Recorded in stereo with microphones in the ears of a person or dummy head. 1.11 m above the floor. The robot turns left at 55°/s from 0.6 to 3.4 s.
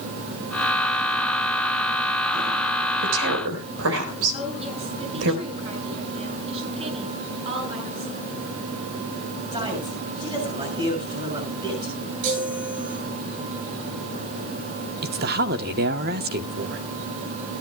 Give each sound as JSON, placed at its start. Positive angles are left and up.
{"t": 3.0, "sound": "a woman speaking", "side_deg": -65, "distance_m": 3.5}
{"t": 4.3, "sound": "a woman speaking", "side_deg": -30, "distance_m": 9.0}
{"t": 9.5, "sound": "a man speaking", "side_deg": -20, "distance_m": 7.0}
{"t": 12.2, "sound": "a chime", "side_deg": -40, "distance_m": 9.5}
{"t": 15.0, "sound": "a woman speaking", "side_deg": -45, "distance_m": 0.9}